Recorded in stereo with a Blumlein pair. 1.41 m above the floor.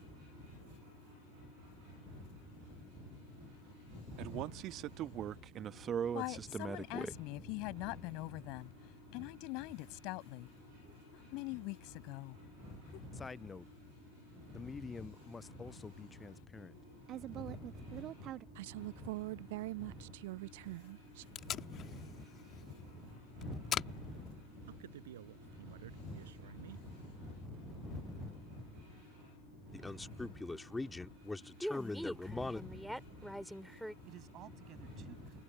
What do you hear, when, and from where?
4.2 s a man speaking: 40° right; by 7.1 s 5° right
6.1 s a woman speaking: 40° left
13.1 s a man speaking: 10° left
17.1 s a woman speaking: 35° right
18.6 s a woman speaking: 50° right
21.4 s tape being pulled: 25° left
24.7 s a man speaking: 60° right
29.7 s a man speaking: 5° left
31.6 s a woman speaking: straight ahead
34.0 s a man speaking: 35° right